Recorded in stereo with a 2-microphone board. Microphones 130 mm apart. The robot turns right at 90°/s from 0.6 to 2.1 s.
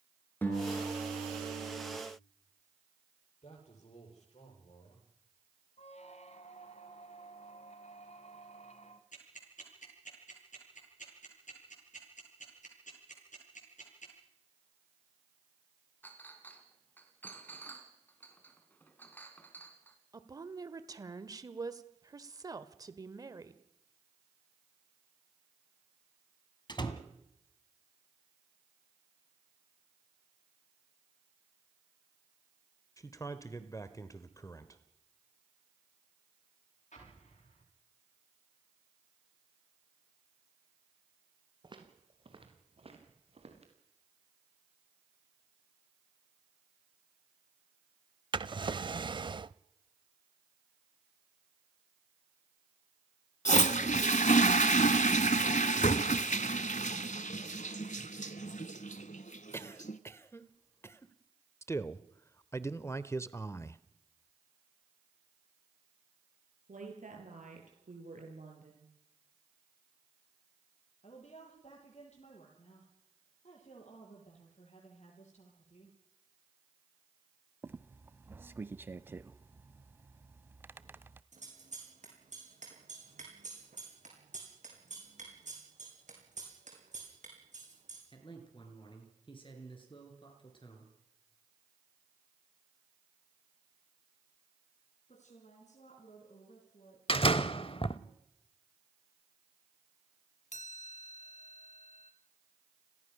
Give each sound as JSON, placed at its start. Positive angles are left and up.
{"t": 0.4, "sound": "a guitar", "azimuth_deg": 165, "distance_m": 5.0}
{"t": 3.4, "sound": "a man speaking", "side_deg": 60, "distance_m": 10.0}
{"t": 5.8, "sound": "a squeak", "side_deg": 60, "distance_m": 1.7}
{"t": 9.1, "sound": "ticking", "side_deg": 70, "distance_m": 9.0}
{"t": 16.0, "sound": "a clink", "side_deg": 15, "distance_m": 3.0}
{"t": 20.1, "sound": "a woman speaking", "side_deg": -30, "distance_m": 1.4}
{"t": 26.7, "sound": "a door slam", "side_deg": 35, "distance_m": 2.0}
{"t": 33.0, "sound": "a man speaking", "side_deg": 25, "distance_m": 1.4}
{"t": 36.9, "sound": "an explosion", "side_deg": 65, "distance_m": 9.5}
{"t": 41.6, "sound": "footsteps", "side_deg": -35, "distance_m": 4.5}
{"t": 48.3, "sound": "a drawer", "side_deg": -35, "distance_m": 0.6}
{"t": 53.5, "sound": "a toilet flushing", "side_deg": 70, "distance_m": 1.0}
{"t": 59.5, "sound": "a cough", "side_deg": 20, "distance_m": 1.3}
{"t": 61.6, "sound": "a man speaking", "side_deg": 20, "distance_m": 0.9}
{"t": 66.7, "sound": "a woman speaking", "side_deg": -80, "distance_m": 6.5}
{"t": 71.0, "sound": "a woman speaking", "side_deg": 60, "distance_m": 9.0}
{"t": 77.6, "sound": "a squeak", "side_deg": -15, "distance_m": 0.7}
{"t": 81.3, "sound": "scissors", "side_deg": -65, "distance_m": 6.5}
{"t": 88.1, "sound": "a man speaking", "side_deg": 40, "distance_m": 6.0}
{"t": 95.1, "sound": "a woman speaking", "side_deg": 65, "distance_m": 5.0}
{"t": 97.1, "sound": "a door slam", "side_deg": 45, "distance_m": 0.8}
{"t": 100.5, "sound": "a chime", "side_deg": 60, "distance_m": 1.4}